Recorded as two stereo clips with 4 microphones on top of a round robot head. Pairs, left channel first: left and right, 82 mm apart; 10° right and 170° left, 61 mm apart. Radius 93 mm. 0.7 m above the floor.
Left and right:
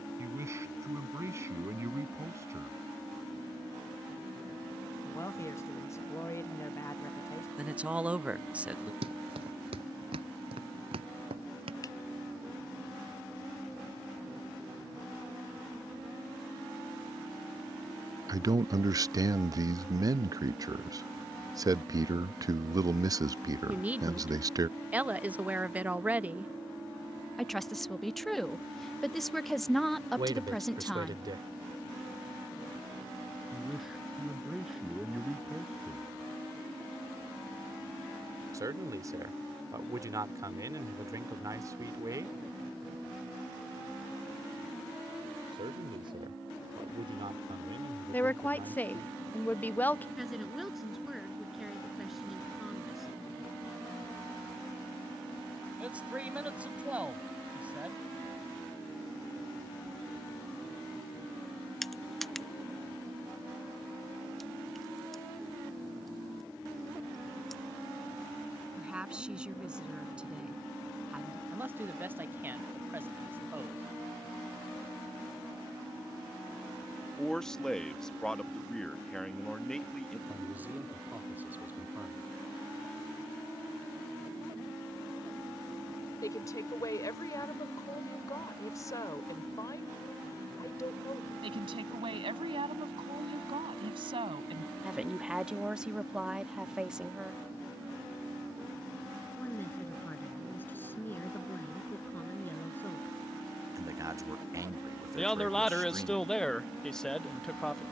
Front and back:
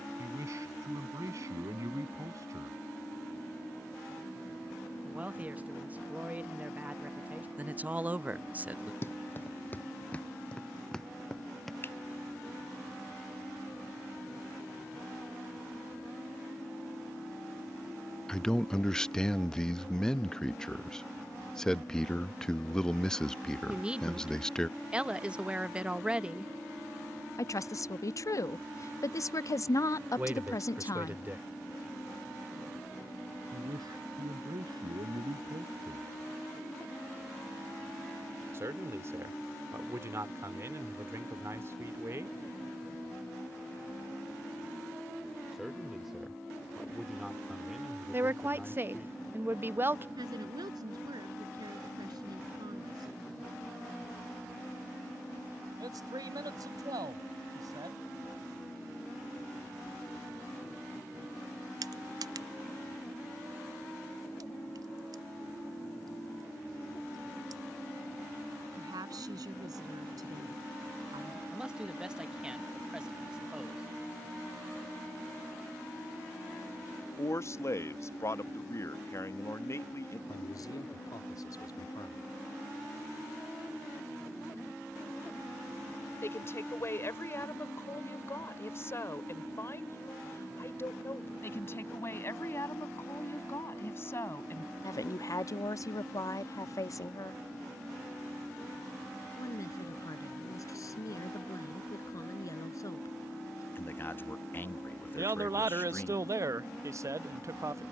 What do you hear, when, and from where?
0.2 s a man speaking: 145° right
5.0 s a man speaking: 120° left
7.6 s a man speaking: 150° right
9.0 s running footsteps: 70° right; by 11.7 s 95° right
11.8 s a finger snap: 45° left
18.3 s a man speaking: 85° right
23.7 s a woman speaking: 140° right
27.4 s a woman speaking: 5° left
30.2 s a man speaking: 125° right
33.5 s a man speaking: 175° right
38.5 s a man speaking: 140° right
45.5 s a man speaking: 105° right
48.1 s a woman speaking: 145° left
50.2 s a woman speaking: 175° right
55.8 s a man speaking: 165° right
61.8 s crushing: straight behind
68.8 s a woman speaking: 170° right
71.5 s a man speaking: 125° right
77.2 s a man speaking: 10° left
80.3 s a man speaking: 20° right
86.2 s a woman speaking: 35° left
91.4 s a woman speaking: 65° right
94.8 s a woman speaking: 10° right
99.4 s a woman speaking: 20° left
103.8 s a man speaking: 55° right
105.2 s a man speaking: 170° left